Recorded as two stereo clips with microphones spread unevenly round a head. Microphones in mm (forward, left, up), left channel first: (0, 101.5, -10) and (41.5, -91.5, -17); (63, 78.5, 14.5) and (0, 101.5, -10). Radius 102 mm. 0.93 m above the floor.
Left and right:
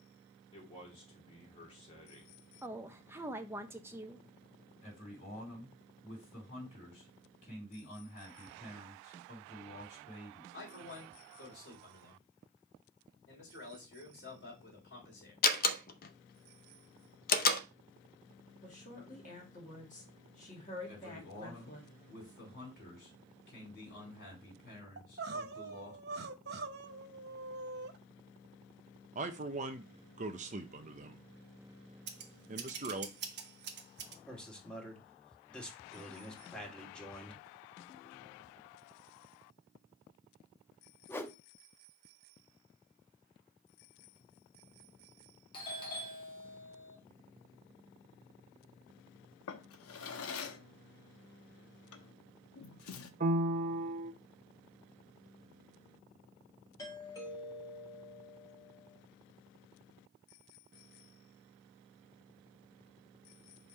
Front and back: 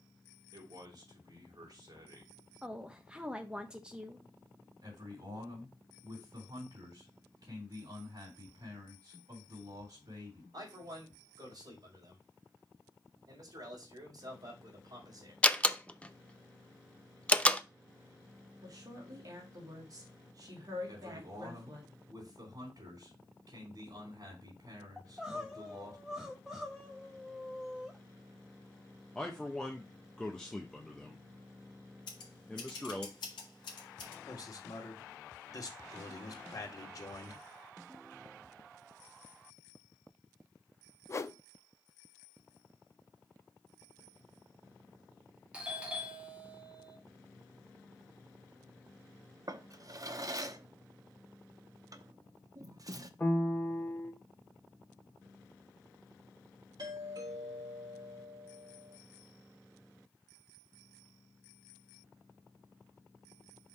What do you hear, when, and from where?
0.5 s a man speaking: 170° left, 2.5 m
2.6 s a woman speaking: 150° right, 0.5 m
4.8 s a man speaking: 160° left, 3 m
10.5 s a man speaking: 145° left, 3 m
15.4 s a door slam: 60° left, 0.6 m
18.6 s a woman speaking: 160° left, 2 m
20.9 s a man speaking: 140° left, 3 m
25.0 s crying: 120° right, 0.6 m
29.1 s a man speaking: 120° right, 0.5 m
32.1 s scissors: 50° right, 1.0 m
34.3 s a man speaking: 15° left, 1.8 m
41.1 s a whoosh: 25° left, 0.7 m
45.5 s a doorbell: 155° left, 1.2 m
49.5 s a drawer: 125° left, 0.8 m
53.2 s a piano: 110° right, 0.6 m
56.8 s a doorbell: straight behind, 3 m